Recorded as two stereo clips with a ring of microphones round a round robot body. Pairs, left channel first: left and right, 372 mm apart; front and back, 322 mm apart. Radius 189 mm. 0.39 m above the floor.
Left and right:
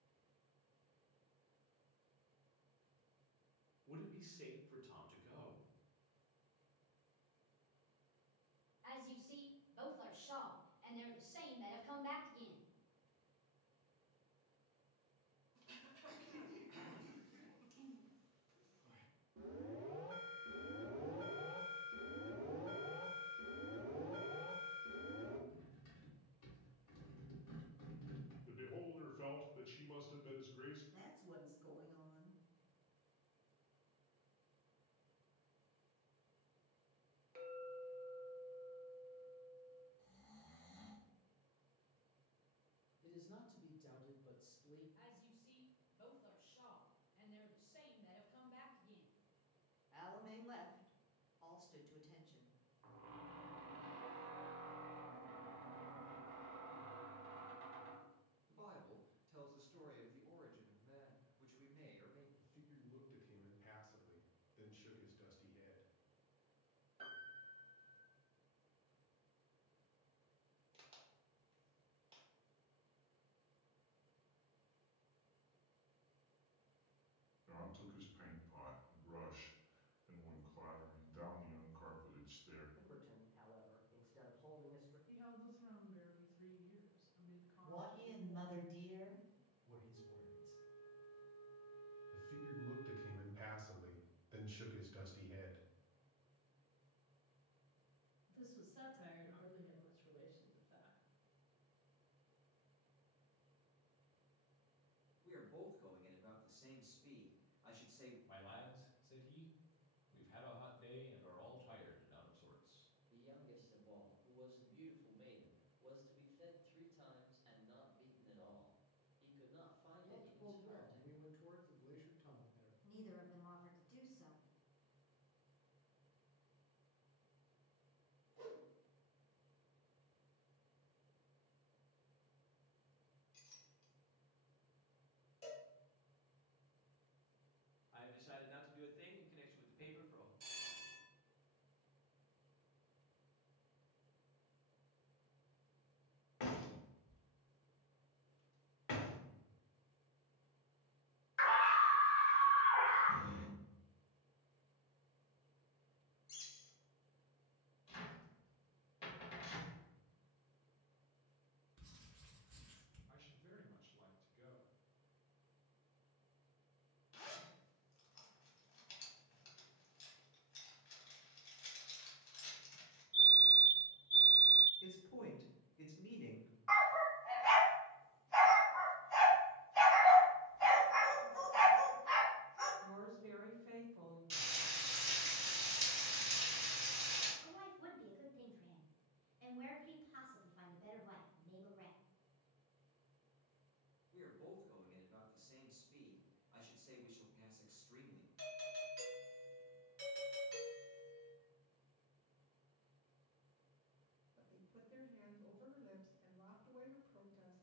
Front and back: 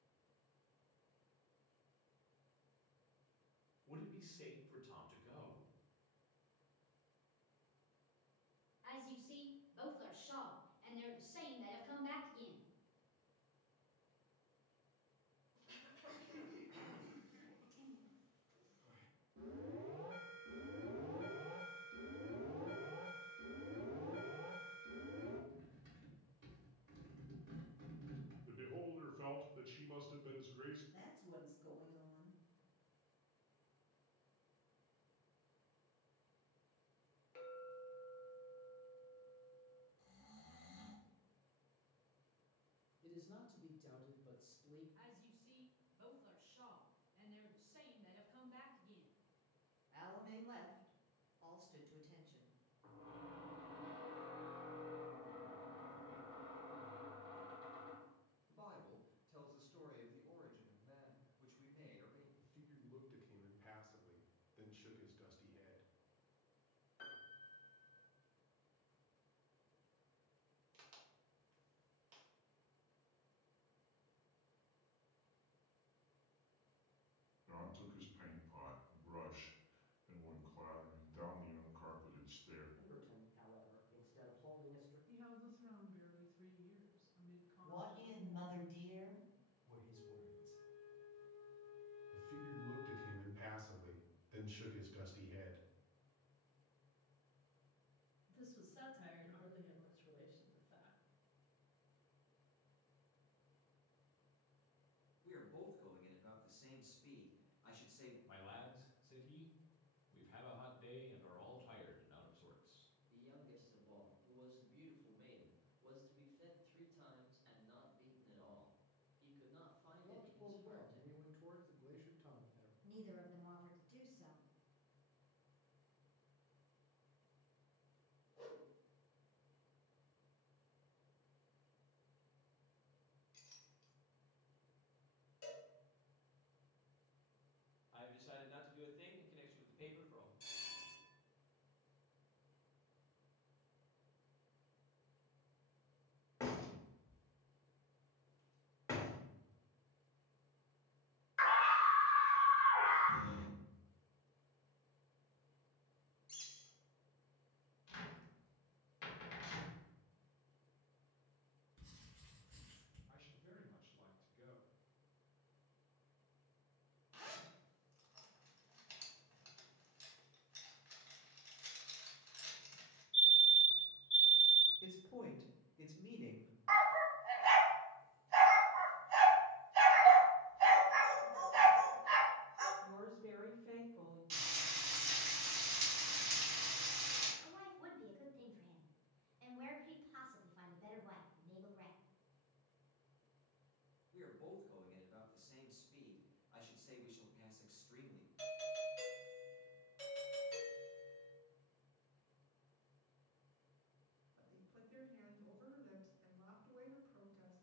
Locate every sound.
3.9 s a man speaking: 40° right, 1.0 m
8.8 s a woman speaking: 35° right, 1.8 m
15.6 s throat clearing: 105° right, 1.0 m
19.4 s an alarm: 135° right, 0.8 m
25.5 s cutlery clinking: 125° left, 1.2 m
28.4 s a man speaking: 135° left, 0.8 m
30.9 s a woman speaking: 45° right, 1.9 m
37.4 s a clink: 40° right, 0.5 m
40.0 s snoring: 5° left, 0.6 m
43.0 s a man speaking: 40° left, 0.8 m
45.0 s a woman speaking: 150° left, 1.3 m
49.9 s a woman speaking: straight behind, 0.9 m
52.8 s a squeak: 100° right, 0.7 m
58.5 s a woman speaking: 110° right, 1.2 m
62.4 s a man speaking: 80° left, 0.8 m
67.0 s a piano: 15° right, 0.9 m
70.7 s a crack: 160° right, 0.8 m
77.5 s a man speaking: 110° right, 1.6 m
82.8 s a man speaking: 5° left, 1.0 m
85.1 s a woman speaking: straight behind, 1.4 m
87.6 s a man speaking: 40° right, 1.6 m
89.9 s a flute: 60° left, 0.7 m
92.1 s a man speaking: 165° right, 1.4 m
98.3 s a woman speaking: 20° right, 1.6 m
105.2 s a man speaking: 10° right, 1.1 m
108.3 s a man speaking: 20° left, 1.8 m
113.1 s a man speaking: 150° right, 1.1 m
120.0 s a man speaking: 105° left, 0.8 m
122.8 s a woman speaking: 125° left, 2.0 m
128.4 s a whoosh: 80° right, 1.0 m
133.3 s a clink: 50° left, 1.4 m
135.4 s a cowbell: 20° left, 1.2 m
137.9 s a man speaking: 50° left, 0.9 m
140.4 s a bell: 50° right, 1.4 m
146.4 s a door slam: 80° left, 0.8 m
151.4 s a scream: 40° left, 1.5 m
156.3 s a bird: 85° left, 0.7 m
157.9 s a cupboard door: 15° left, 1.0 m
161.8 s writing: 135° right, 0.8 m
163.1 s a man speaking: 45° right, 1.0 m
167.1 s a zipper: 95° left, 1.0 m
173.1 s a fire alarm: 80° right, 1.7 m
174.8 s a man speaking: 65° left, 0.9 m
176.7 s a dog barking: straight behind, 0.7 m
182.8 s a woman speaking: 65° right, 1.1 m
184.3 s frying: 160° right, 1.1 m
187.4 s a woman speaking: 155° right, 1.6 m
194.1 s a man speaking: 30° right, 1.1 m
198.4 s a doorbell: 75° right, 1.5 m
204.4 s a woman speaking: 165° right, 1.0 m